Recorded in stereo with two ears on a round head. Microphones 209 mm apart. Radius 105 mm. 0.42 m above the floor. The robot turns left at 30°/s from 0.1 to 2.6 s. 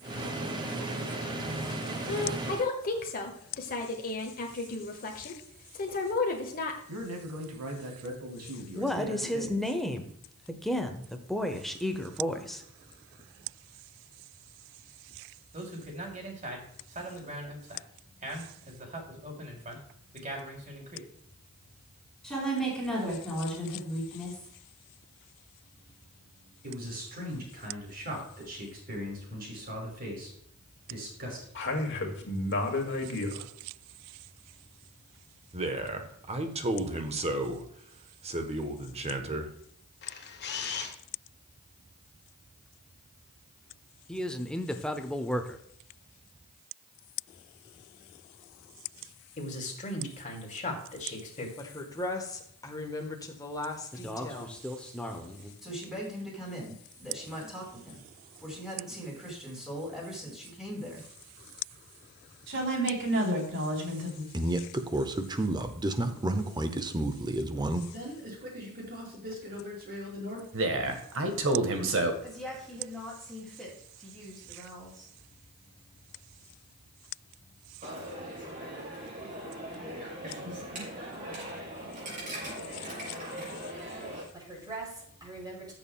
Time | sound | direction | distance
2.1 | a woman speaking | 50° left (ahead or behind) | 1.3 m
6.9 | a man speaking | 75° right (ahead or behind) | 2.5 m
8.8 | a woman speaking | centre (ahead or behind) | 1.1 m
15.5 | a man speaking | 30° right (ahead or behind) | 3 m
22.2 | a woman speaking | 5° left (ahead or behind) | 4.5 m
26.6 | a man speaking | 40° right (ahead or behind) | 6 m
31.6 | a man speaking | 50° left (ahead or behind) | 2 m
35.5 | a man speaking | 25° right (ahead or behind) | 1.3 m
40.0 | a camera shutter | 45° left (ahead or behind) | 1.3 m
44.1 | a man speaking | 5° left (ahead or behind) | 0.8 m
49.4 | a man speaking | 30° left (ahead or behind) | 2.5 m
51.6 | a woman speaking | 15° left (ahead or behind) | 1.4 m
53.9 | a man speaking | 5° left (ahead or behind) | 1.0 m
55.6 | a man speaking | centre (ahead or behind) | 4.5 m
62.5 | a woman speaking | 55° right (ahead or behind) | 3.5 m
64.3 | a man speaking | 20° right (ahead or behind) | 0.9 m
67.9 | a man speaking | 40° right (ahead or behind) | 5.5 m
70.5 | a man speaking | 60° right (ahead or behind) | 1.8 m
72.2 | a woman speaking | centre (ahead or behind) | 3 m
77.8 | a dropped coin | 35° right (ahead or behind) | 5 m
84.3 | a woman speaking | 15° right (ahead or behind) | 5.5 m